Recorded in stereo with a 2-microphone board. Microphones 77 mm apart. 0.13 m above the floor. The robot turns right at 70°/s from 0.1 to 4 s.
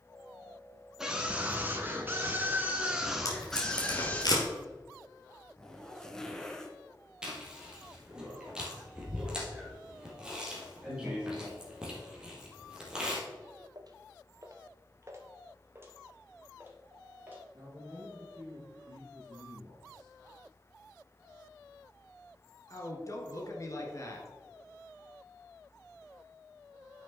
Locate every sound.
1.0 s a scream: 5° right (ahead or behind), 1.2 m; by 4.2 s 20° left (ahead or behind), 1.2 m
3.2 s tape being pulled: 45° left (ahead or behind), 2.5 m; by 4.4 s 55° left (ahead or behind), 2.5 m
5.6 s a zipper: 5° left (ahead or behind), 1.1 m
7.2 s chewing: 10° right (ahead or behind), 2.5 m
13.8 s footsteps: 60° right (ahead or behind), 0.9 m; by 17.4 s 25° right (ahead or behind), 3 m
17.5 s a man speaking: 45° right (ahead or behind), 3 m
22.7 s a man speaking: 40° left (ahead or behind), 1.9 m